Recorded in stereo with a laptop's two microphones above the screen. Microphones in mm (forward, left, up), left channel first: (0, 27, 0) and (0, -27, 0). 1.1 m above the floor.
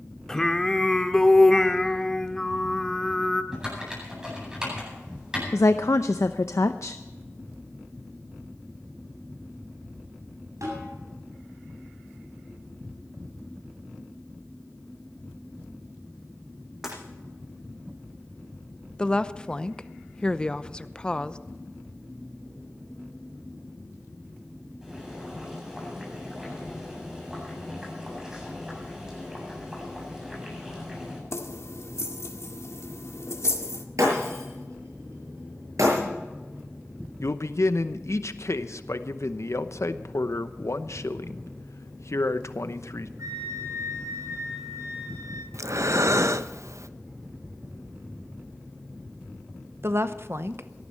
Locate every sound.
0.3 s singing: 10° left (ahead or behind), 1.0 m
3.5 s typing on a keyboard: 15° right (ahead or behind), 8.5 m
5.5 s a woman speaking: 70° left (ahead or behind), 0.6 m
10.6 s a snare drum: 80° right, 9 m
16.8 s breaking glass: 5° right (ahead or behind), 9.5 m
19.0 s a woman speaking: 20° left (ahead or behind), 0.7 m
24.8 s boiling: 10° right (ahead or behind), 7 m
31.3 s keys jangling: 65° left (ahead or behind), 1.6 m
34.0 s breaking glass: 75° right (ahead or behind), 7.5 m
37.2 s a man speaking: 65° left (ahead or behind), 0.8 m
43.2 s a flute: 80° right, 6 m
45.5 s breathing: 70° right (ahead or behind), 0.6 m
49.8 s a woman speaking: 50° right (ahead or behind), 0.8 m